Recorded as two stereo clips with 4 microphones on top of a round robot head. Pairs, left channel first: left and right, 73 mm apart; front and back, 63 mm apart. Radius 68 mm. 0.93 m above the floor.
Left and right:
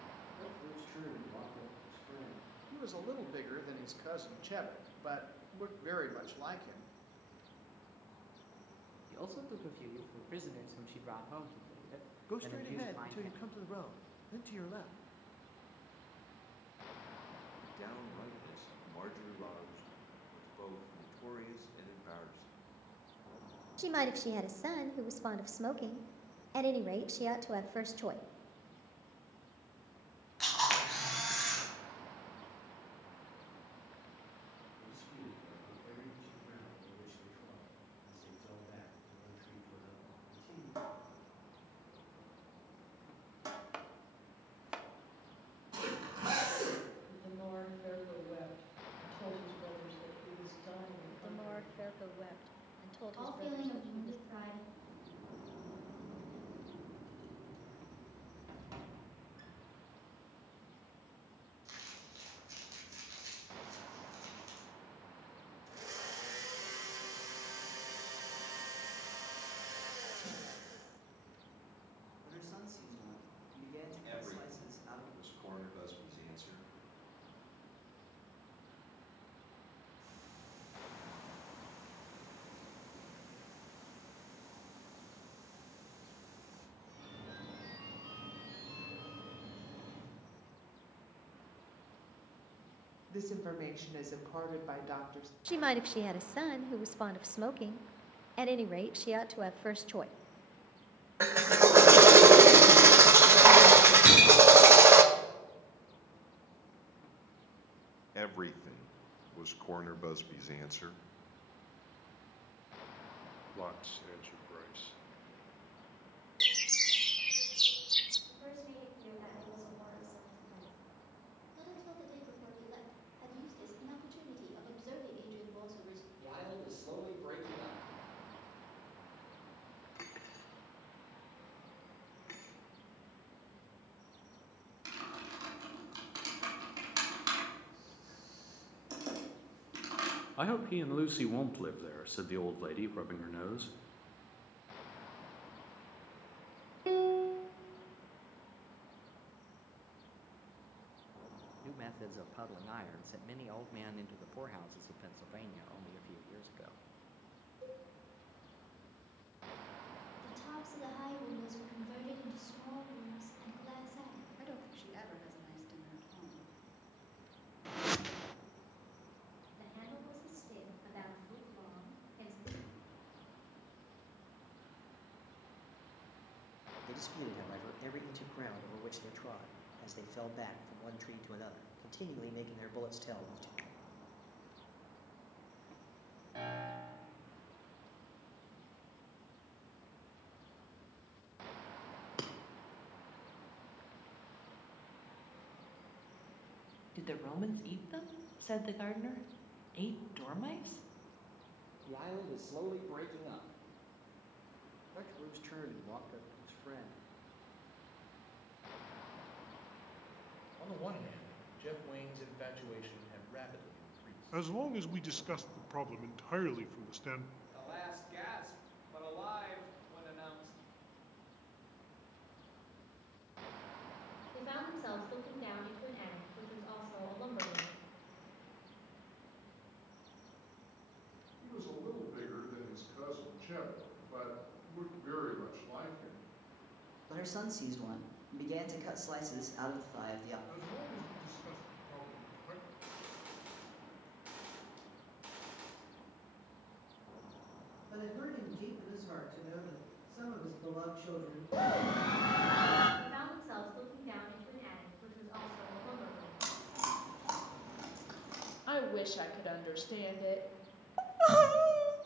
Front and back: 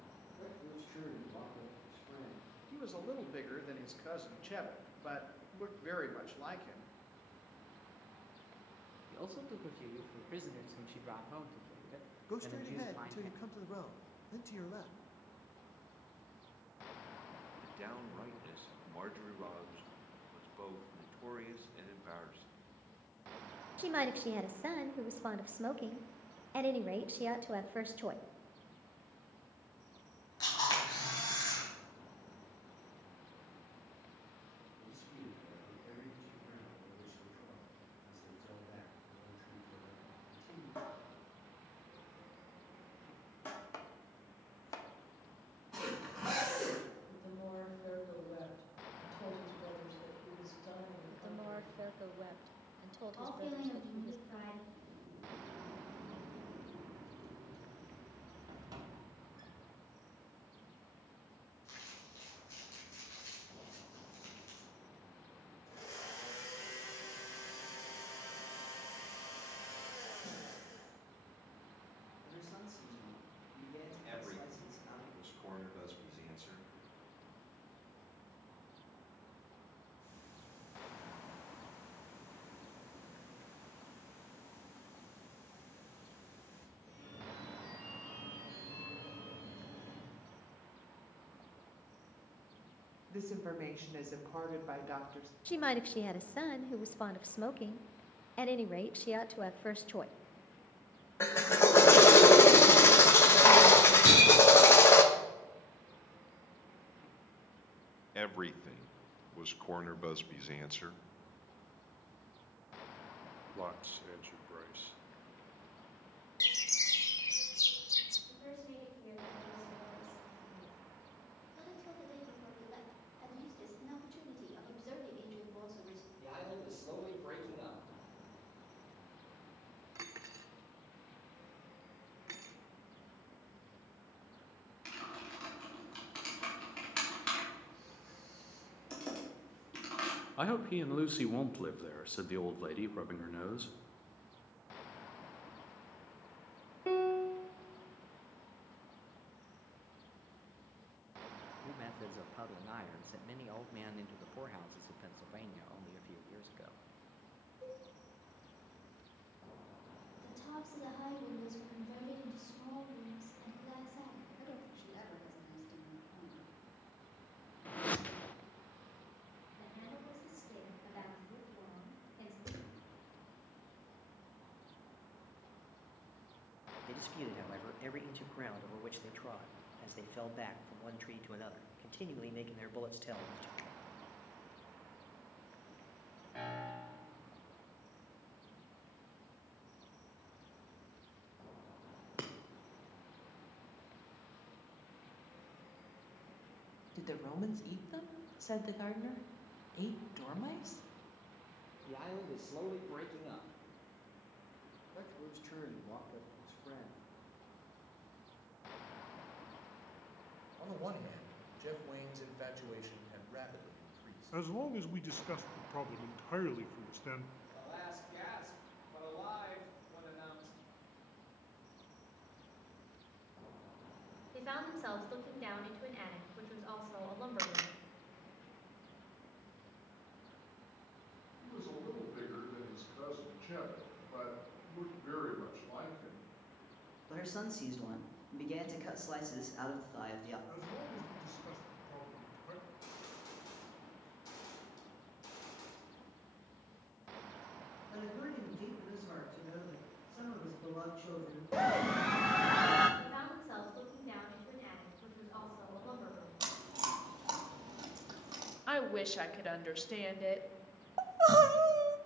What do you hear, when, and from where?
0.4 s a man speaking: 40° right, 2 m
2.7 s a man speaking: 75° right, 1.1 m
9.1 s a man speaking: 130° right, 1.0 m
12.3 s a man speaking: 30° left, 0.8 m
17.6 s a man speaking: 125° left, 1.2 m
23.8 s a woman speaking: 120° right, 0.7 m
30.4 s a camera shutter: straight ahead, 3.5 m
34.8 s a man speaking: 40° left, 2.5 m
40.8 s a cupboard door: 60° right, 2 m
43.7 s chopping: 15° right, 1.2 m
45.7 s a zipper: 85° right, 5 m
47.1 s a woman speaking: 20° left, 5 m
51.1 s a woman speaking: 170° left, 0.6 m
53.2 s a woman speaking: 60° right, 4.5 m
54.7 s a sliding door: 140° right, 1.0 m
61.6 s crumpling: 50° right, 3.5 m
65.7 s a blender: 55° right, 1.3 m
70.2 s a snare drum: 5° right, 4.5 m
72.2 s a man speaking: 40° right, 2.5 m
74.0 s a man speaking: 105° right, 3.5 m
80.0 s ticking: 50° right, 1.7 m
86.8 s a phone ringing: 55° right, 3 m
93.1 s a woman speaking: 120° right, 1.5 m
95.5 s a woman speaking: 35° right, 0.5 m
101.2 s a drill: 40° right, 0.9 m
104.0 s breaking glass: 20° right, 3 m
108.2 s a man speaking: 70° left, 0.6 m
113.5 s a man speaking: 145° left, 0.6 m
116.4 s a bird: 10° left, 0.7 m
118.3 s a woman speaking: 45° right, 5.5 m
121.6 s a woman speaking: 80° right, 3 m
126.2 s a man speaking: 90° right, 4 m
129.9 s cutlery clinking: 150° left, 0.7 m
134.8 s typing on a keyboard: 75° right, 3 m
140.4 s a man speaking: 50° left, 0.7 m
146.9 s a piano: 65° right, 0.6 m
151.6 s a man speaking: 135° right, 0.6 m
157.6 s a cowbell: 105° right, 4.5 m
160.2 s a woman speaking: straight ahead, 4 m
164.4 s a woman speaking: 5° right, 2 m
167.7 s a whoosh: 5° right, 0.7 m
169.6 s a woman speaking: 40° right, 3.5 m
172.4 s a thud: 155° left, 1.4 m
176.9 s a man speaking: 60° left, 1.0 m
183.6 s a finger snap: 30° left, 0.5 m
186.3 s a piano: 80° right, 2.5 m
192.2 s breaking glass: 115° right, 0.7 m
196.9 s a woman speaking: 25° left, 1.3 m
201.9 s a man speaking: 80° right, 1.0 m
204.9 s a man speaking: 35° right, 1.3 m
210.6 s a man speaking: 160° left, 1.5 m
214.3 s a man speaking: 15° right, 0.6 m
217.4 s a woman speaking: 20° right, 3.5 m
224.3 s a woman speaking: 95° left, 2.5 m
227.4 s a camera shutter: 145° left, 0.5 m
231.4 s a man speaking: 55° right, 6 m
237.1 s a man speaking: 70° right, 1.8 m
240.5 s a man speaking: 35° left, 3.5 m
242.7 s a gunshot: 20° right, 2 m
247.9 s a man speaking: 70° right, 5 m
251.5 s a scream: 85° left, 1.0 m
253.0 s a woman speaking: 40° right, 6 m
256.4 s chewing: 155° right, 1.3 m
258.7 s a woman speaking: 85° left, 1.2 m
261.0 s crying: 170° right, 0.6 m